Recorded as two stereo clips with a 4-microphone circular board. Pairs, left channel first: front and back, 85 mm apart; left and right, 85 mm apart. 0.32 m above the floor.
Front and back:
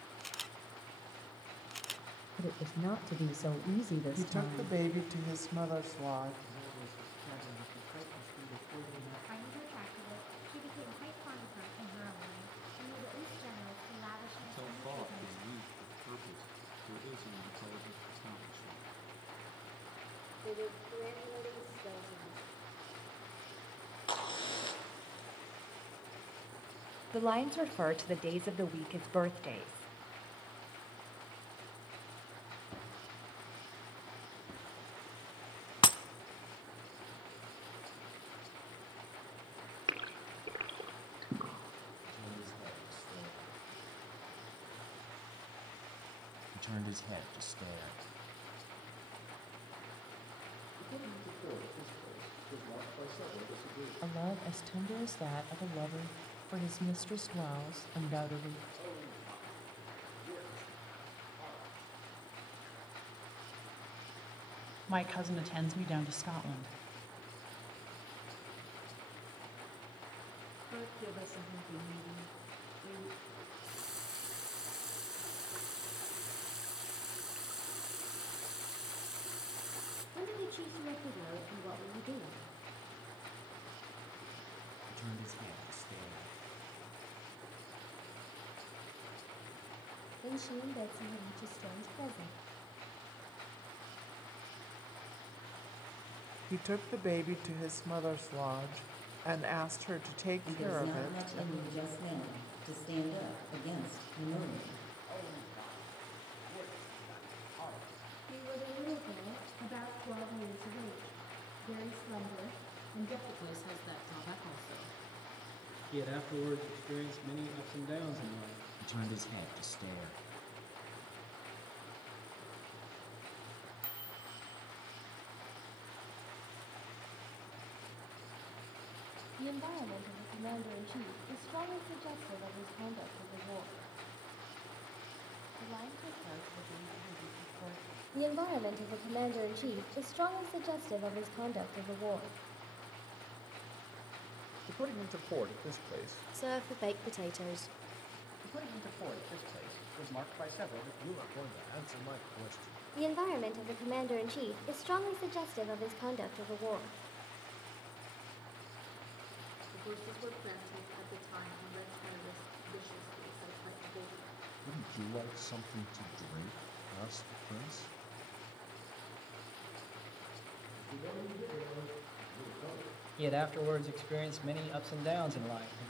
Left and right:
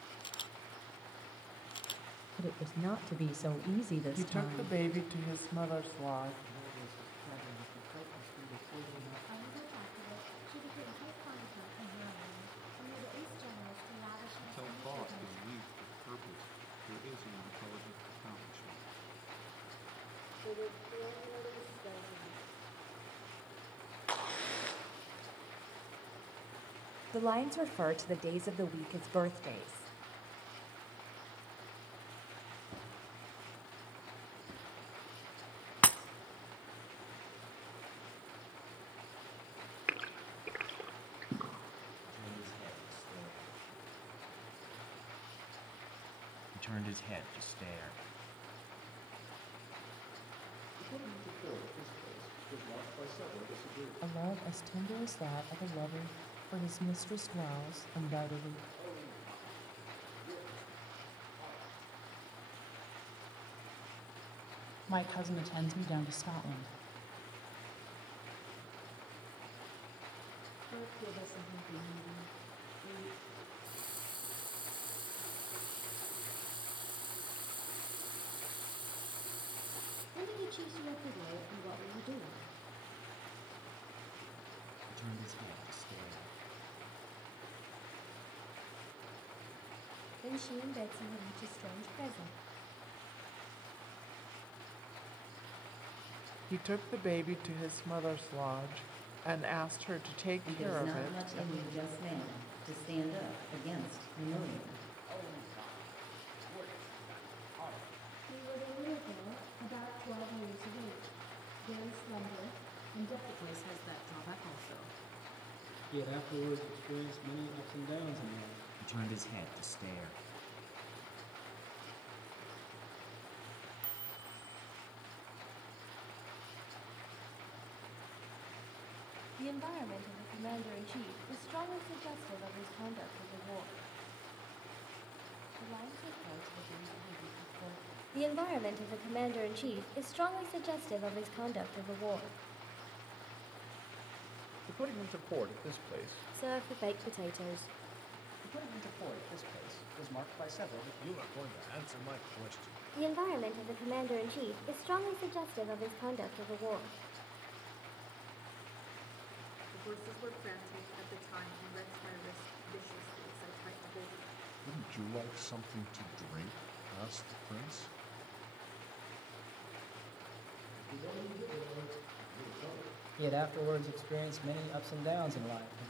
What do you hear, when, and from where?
0.2 s a camera shutter: 90° left, 0.6 m
2.4 s a woman speaking: 10° left, 1.1 m
4.2 s a woman speaking: 150° left, 1.9 m
6.4 s a man speaking: 55° right, 4.5 m
9.3 s a woman speaking: 105° right, 3.5 m
14.4 s a man speaking: 165° right, 2.5 m
20.4 s a woman speaking: 100° left, 6 m
24.1 s a crack: 15° left, 5.5 m
27.1 s a woman speaking: 115° right, 1.0 m
32.7 s a drawer: 85° right, 7 m
35.8 s breaking glass: 20° left, 0.6 m
39.9 s a gasp: 160° right, 3.5 m
42.0 s a man speaking: 40° right, 10 m
46.5 s a man speaking: 160° left, 1.9 m
50.8 s a man speaking: 10° left, 7.5 m
54.0 s a woman speaking: 75° left, 1.4 m
58.8 s a man speaking: 95° right, 5.5 m
64.9 s a woman speaking: 100° left, 1.8 m
70.7 s a woman speaking: 105° left, 4.5 m
73.4 s a running tap: 95° right, 2.5 m
80.2 s a woman speaking: 115° right, 4 m
84.9 s a man speaking: 125° right, 3 m
90.2 s a woman speaking: 10° left, 1.8 m
96.5 s a woman speaking: 150° right, 1.0 m
100.4 s a woman speaking: 15° right, 8 m
105.1 s a man speaking: 35° right, 2.5 m
108.3 s a woman speaking: 65° left, 5 m
113.3 s a woman speaking: 40° left, 3.5 m
115.9 s a man speaking: 80° left, 5.5 m
118.8 s a man speaking: 40° left, 2.5 m
123.8 s a chime: 120° right, 7.5 m
129.4 s a woman speaking: 175° left, 2 m
135.6 s a woman speaking: 110° right, 2.5 m
138.1 s a woman speaking: straight behind, 1.6 m
144.7 s a man speaking: 145° right, 1.2 m
146.3 s a woman speaking: 85° right, 0.8 m
148.4 s a man speaking: 70° left, 2.5 m
151.0 s a man speaking: straight ahead, 1.1 m
152.9 s a woman speaking: 80° right, 1.4 m
159.7 s a woman speaking: 150° left, 3.5 m
164.7 s a man speaking: 10° right, 1.3 m
170.8 s a man speaking: 60° right, 8 m
173.2 s a man speaking: 100° right, 1.8 m